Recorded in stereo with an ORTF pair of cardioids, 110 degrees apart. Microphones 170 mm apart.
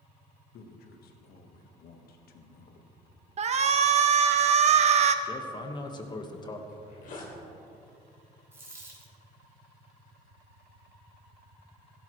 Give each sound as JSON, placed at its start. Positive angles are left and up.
{"t": 0.5, "sound": "a man speaking", "azimuth_deg": 65, "distance_m": 1.5}
{"t": 3.4, "sound": "a shout", "azimuth_deg": -40, "distance_m": 1.1}
{"t": 5.2, "sound": "a man speaking", "azimuth_deg": 25, "distance_m": 1.5}
{"t": 6.7, "sound": "a zipper", "azimuth_deg": 55, "distance_m": 3.0}
{"t": 8.5, "sound": "a dropped coin", "azimuth_deg": -15, "distance_m": 2.5}